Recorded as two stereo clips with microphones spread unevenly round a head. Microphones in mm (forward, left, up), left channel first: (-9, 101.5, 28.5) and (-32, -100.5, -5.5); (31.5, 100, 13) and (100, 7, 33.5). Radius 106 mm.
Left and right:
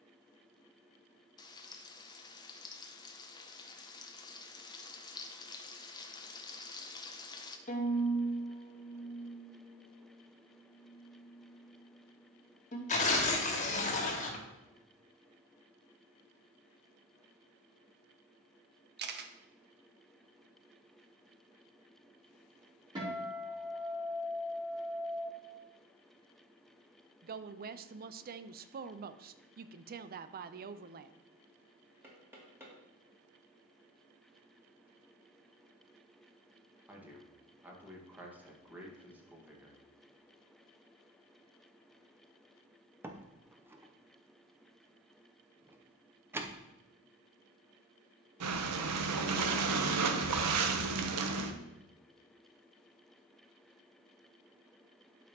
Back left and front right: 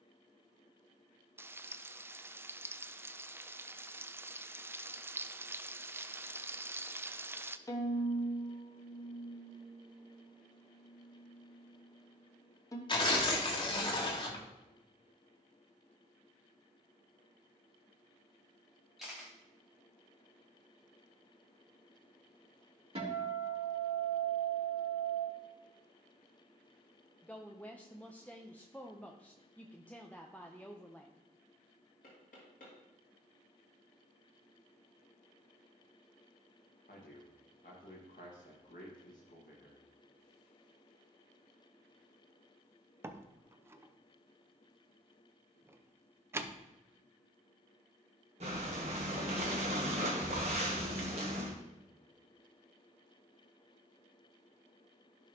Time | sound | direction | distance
1.4 | frying | 15° left | 0.5 m
7.7 | a violin | 65° left | 1.1 m
12.9 | tearing paper | 90° left | 1.4 m
19.0 | a camera shutter | 140° right | 0.8 m
22.9 | a guitar | 25° right | 3 m
27.2 | a woman speaking | 145° right | 0.5 m
32.0 | knocking | straight behind | 2.5 m
36.9 | a man speaking | straight behind | 1.6 m
43.0 | a door slam | 10° right | 0.5 m
48.4 | breathing | 100° right | 0.8 m